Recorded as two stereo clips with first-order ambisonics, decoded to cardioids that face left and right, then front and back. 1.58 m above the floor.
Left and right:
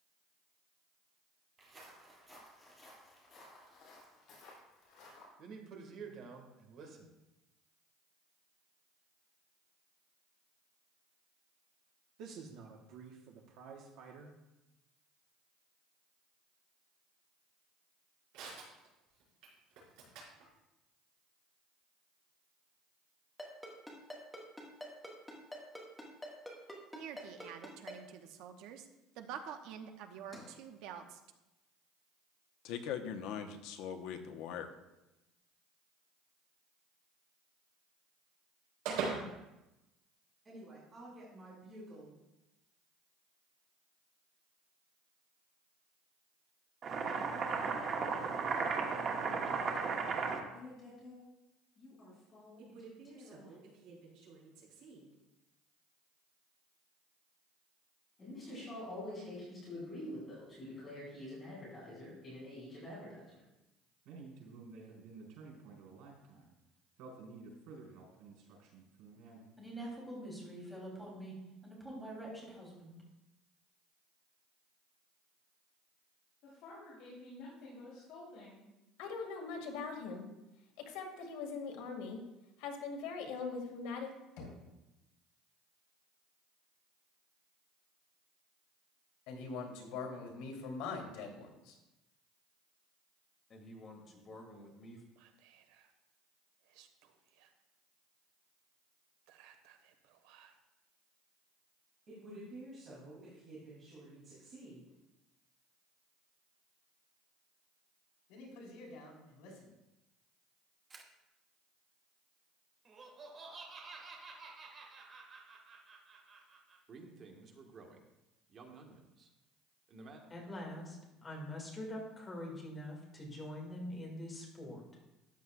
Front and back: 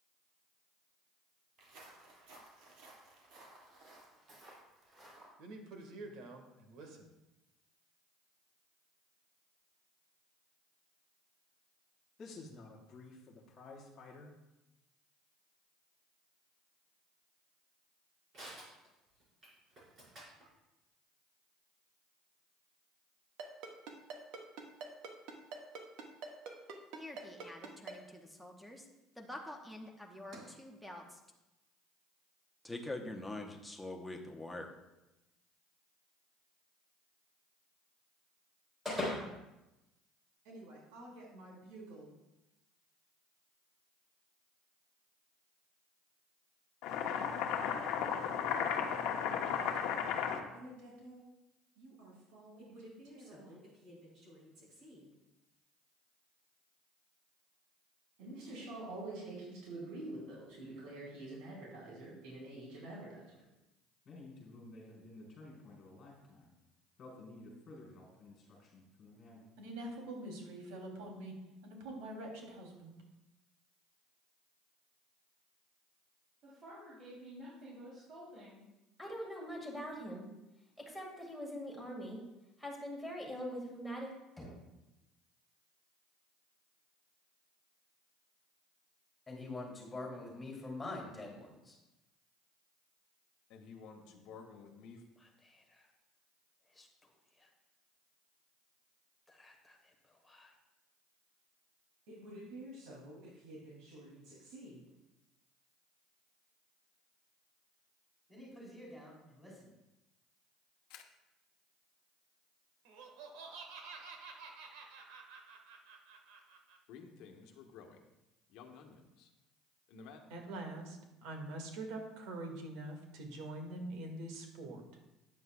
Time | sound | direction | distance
1.6 | footsteps | 150° right | 3 m
5.4 | a man speaking | 140° right | 1.6 m
12.2 | a man speaking | 65° right | 1.1 m
18.3 | crushing | 120° right | 5 m
23.4 | a ringtone | 175° left | 1.4 m
26.9 | a woman speaking | 90° right | 0.9 m
30.3 | a sliding door | 155° left | 1.4 m
32.6 | a man speaking | 85° left | 0.9 m
38.9 | a door slam | 95° right | 3.5 m
40.5 | a woman speaking | 165° right | 5 m
46.8 | boiling | 30° right | 1.0 m
50.5 | a woman speaking | 165° left | 5.5 m
52.6 | a woman speaking | 125° right | 5.5 m
58.2 | a man speaking | 160° left | 4.5 m
64.0 | a man speaking | 60° right | 4.5 m
69.6 | a woman speaking | straight behind | 3 m
76.4 | a woman speaking | 120° left | 3 m
79.0 | a woman speaking | 90° left | 1.9 m
84.4 | knocking | 85° left | 3.5 m
89.3 | a man speaking | 80° left | 2.5 m
93.5 | a man speaking | 30° left | 1.3 m
95.2 | whispering | 85° right | 1.2 m
102.1 | a woman speaking | 155° right | 2.5 m
108.3 | a man speaking | 95° left | 4 m
110.9 | a camera shutter | 15° right | 1.0 m
112.8 | laughter | 160° right | 1.5 m
116.9 | a man speaking | 30° right | 1.3 m
120.3 | a woman speaking | 165° left | 1.9 m